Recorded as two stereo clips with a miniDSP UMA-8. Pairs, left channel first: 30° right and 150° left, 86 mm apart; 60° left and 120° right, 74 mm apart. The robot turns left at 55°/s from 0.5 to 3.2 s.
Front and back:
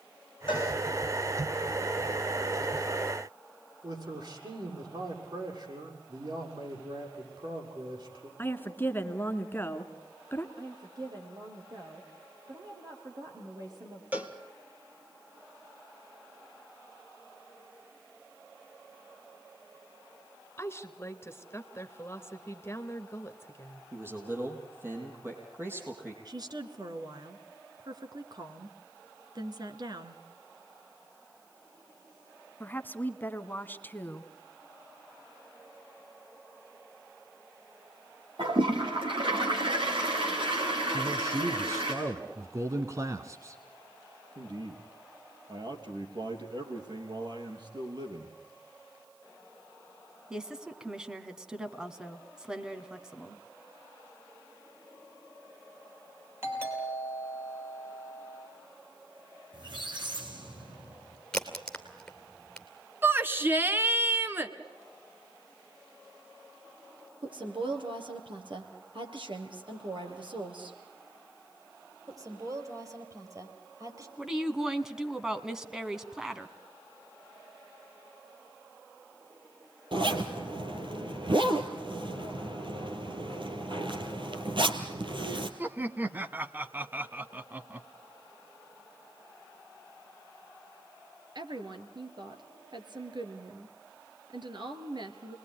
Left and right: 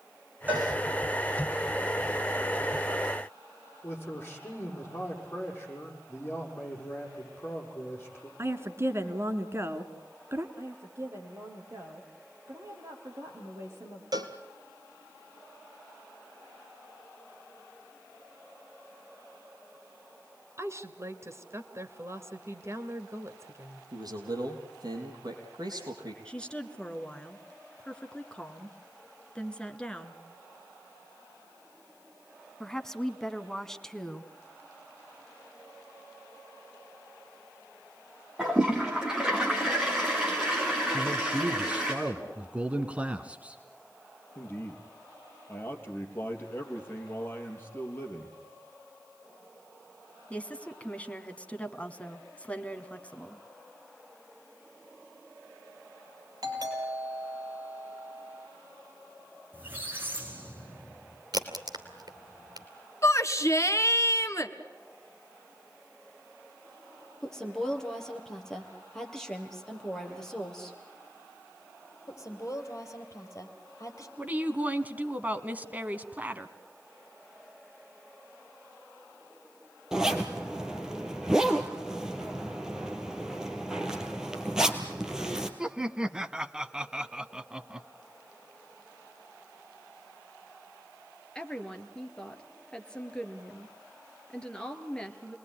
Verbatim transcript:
With her steam at high pressure, the yacht made rapid progress. I have forgiven long ago, but I, I have forgiven long ago, but I have not forgotten the way some of I should like to stuff their philosophy down their gullets again. He was a little, thin, quick, graceful creature. She stood for a while, perfectly calm, then sat down. Perhaps we'd better wash too. She had shoes of scarlet with golden clasps. Indeed. I ought to reply to everything while I am still living. The assistant commissioner had stood up also, slender and flexible. For shame! Put some boiled rice on a platter, add the shrimps, and pour over the sauce. Put some boiled rice on a platter, add the... What are you going to do about Miss Berry's platter? Everyone, he thought, had some good in him, and in all he met he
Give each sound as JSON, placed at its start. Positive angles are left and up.
{"t": 0.5, "sound": "a cowbell", "azimuth_deg": -50, "distance_m": 8.5}
{"t": 3.8, "sound": "a man speaking", "azimuth_deg": 120, "distance_m": 7.0}
{"t": 8.4, "sound": "a woman speaking", "azimuth_deg": -85, "distance_m": 1.9}
{"t": 10.6, "sound": "a woman speaking", "azimuth_deg": -175, "distance_m": 5.5}
{"t": 14.1, "sound": "a cowbell", "azimuth_deg": -140, "distance_m": 2.0}
{"t": 20.6, "sound": "a woman speaking", "azimuth_deg": -85, "distance_m": 2.0}
{"t": 23.9, "sound": "a man speaking", "azimuth_deg": -150, "distance_m": 5.0}
{"t": 26.2, "sound": "a woman speaking", "azimuth_deg": 135, "distance_m": 2.0}
{"t": 32.6, "sound": "a woman speaking", "azimuth_deg": -15, "distance_m": 1.1}
{"t": 38.4, "sound": "a toilet flushing", "azimuth_deg": 160, "distance_m": 5.5}
{"t": 40.9, "sound": "a man speaking", "azimuth_deg": 175, "distance_m": 1.4}
{"t": 44.4, "sound": "a man speaking", "azimuth_deg": 120, "distance_m": 4.0}
{"t": 50.3, "sound": "a woman speaking", "azimuth_deg": 85, "distance_m": 1.5}
{"t": 56.4, "sound": "a doorbell", "azimuth_deg": -150, "distance_m": 6.0}
{"t": 59.5, "sound": "a squeak", "azimuth_deg": 175, "distance_m": 4.0}
{"t": 61.3, "sound": "a crack", "azimuth_deg": -115, "distance_m": 3.0}
{"t": 63.0, "sound": "a shout", "azimuth_deg": 90, "distance_m": 1.6}
{"t": 67.2, "sound": "a woman speaking", "azimuth_deg": 140, "distance_m": 5.0}
{"t": 72.1, "sound": "a woman speaking", "azimuth_deg": 105, "distance_m": 4.5}
{"t": 74.2, "sound": "a woman speaking", "azimuth_deg": -135, "distance_m": 1.3}
{"t": 79.9, "sound": "a zipper", "azimuth_deg": 160, "distance_m": 2.5}
{"t": 85.6, "sound": "laughter", "azimuth_deg": 175, "distance_m": 1.0}
{"t": 91.3, "sound": "a woman speaking", "azimuth_deg": 135, "distance_m": 2.5}